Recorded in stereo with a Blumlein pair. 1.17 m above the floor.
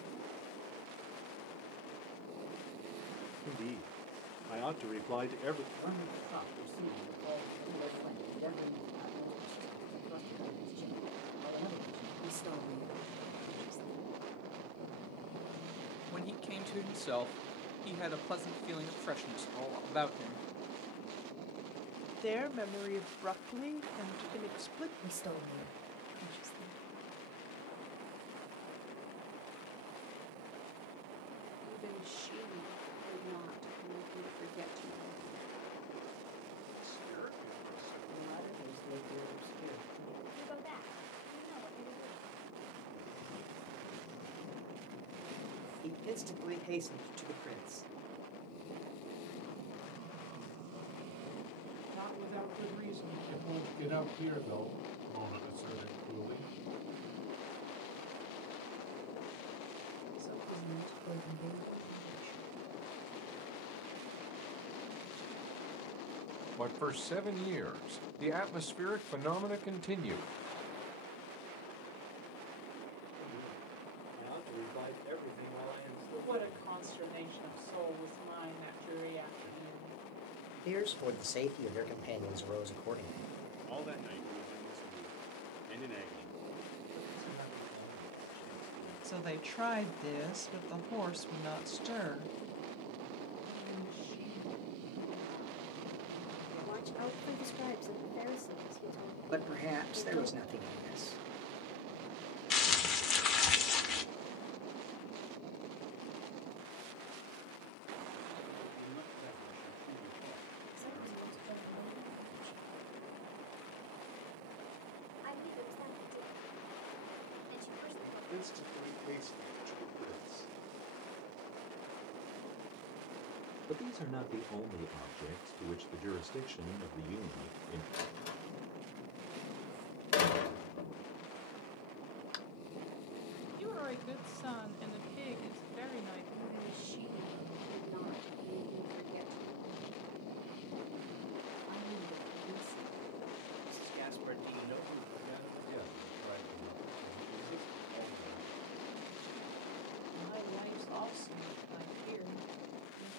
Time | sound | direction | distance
3.5 | a man speaking | 10° left | 0.6 m
5.7 | a man speaking | 50° right | 1.5 m
12.2 | a woman speaking | 55° right | 0.9 m
16.1 | a man speaking | 10° left | 0.6 m
22.2 | a woman speaking | 10° left | 0.6 m
25.0 | a woman speaking | 45° right | 1.4 m
31.6 | a woman speaking | 35° right | 0.8 m
36.8 | a man speaking | 65° right | 1.0 m
38.1 | a man speaking | 65° right | 2.5 m
40.3 | a woman speaking | 20° left | 0.8 m
45.8 | a man speaking | 40° right | 0.9 m
51.9 | a woman speaking | 60° right | 1.5 m
53.3 | a man speaking | 65° right | 3 m
60.2 | a woman speaking | 60° right | 3 m
66.6 | a man speaking | 5° right | 0.8 m
73.2 | a man speaking | 65° right | 1.7 m
76.2 | a woman speaking | 60° right | 2.5 m
80.7 | a man speaking | 40° left | 0.8 m
83.7 | a man speaking | 5° right | 0.6 m
87.0 | a man speaking | 70° right | 2 m
89.0 | a woman speaking | 10° right | 0.9 m
93.5 | a woman speaking | 50° right | 2.5 m
96.6 | a woman speaking | 50° left | 0.7 m
99.3 | a man speaking | 40° right | 0.9 m
102.5 | crumpling | 25° left | 0.7 m
108.5 | a man speaking | 60° right | 1.0 m
110.8 | a woman speaking | 55° right | 3 m
115.2 | a woman speaking | 70° right | 1.7 m
118.0 | a man speaking | 55° right | 1.3 m
123.7 | a man speaking | 15° right | 0.7 m
127.9 | a door slam | 55° left | 0.9 m
133.6 | a woman speaking | straight ahead | 0.8 m
136.3 | a woman speaking | 70° right | 1.9 m
141.7 | a woman speaking | 55° right | 1.5 m
143.6 | a man speaking | 70° right | 0.9 m
145.1 | a man speaking | 55° right | 1.8 m
150.1 | a woman speaking | 65° right | 2.5 m